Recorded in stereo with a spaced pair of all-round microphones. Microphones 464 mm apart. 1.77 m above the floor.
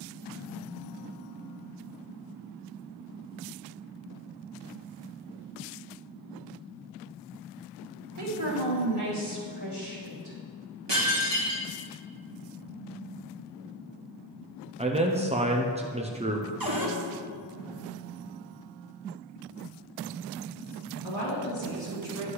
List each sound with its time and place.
8.2 s a woman speaking: 55° right (ahead or behind), 2.5 m
10.9 s dishes clattering: 65° right (ahead or behind), 1.9 m
14.8 s a man speaking: 15° right (ahead or behind), 0.5 m
16.6 s a cupboard door: 50° right (ahead or behind), 1.0 m
21.0 s a woman speaking: 60° left (ahead or behind), 3 m